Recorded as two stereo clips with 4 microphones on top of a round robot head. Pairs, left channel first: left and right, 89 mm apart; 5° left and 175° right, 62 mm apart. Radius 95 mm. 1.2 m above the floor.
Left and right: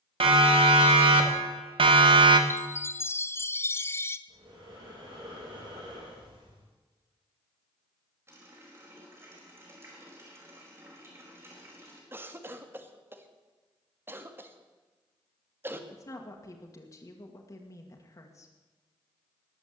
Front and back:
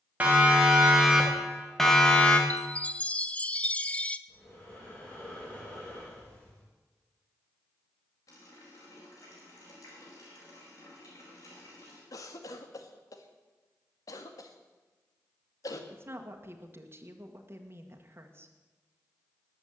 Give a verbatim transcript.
It's not what people do to you, but what they mean that hurts.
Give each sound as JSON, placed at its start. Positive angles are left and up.
{"t": 0.2, "sound": "a siren", "azimuth_deg": -105, "distance_m": 2.0}
{"t": 2.5, "sound": "a chime", "azimuth_deg": 55, "distance_m": 0.7}
{"t": 4.3, "sound": "breathing", "azimuth_deg": -65, "distance_m": 6.0}
{"t": 8.3, "sound": "a running tap", "azimuth_deg": -30, "distance_m": 4.5}
{"t": 12.1, "sound": "a cough", "azimuth_deg": -25, "distance_m": 1.7}
{"t": 15.9, "sound": "a woman speaking", "azimuth_deg": 140, "distance_m": 1.6}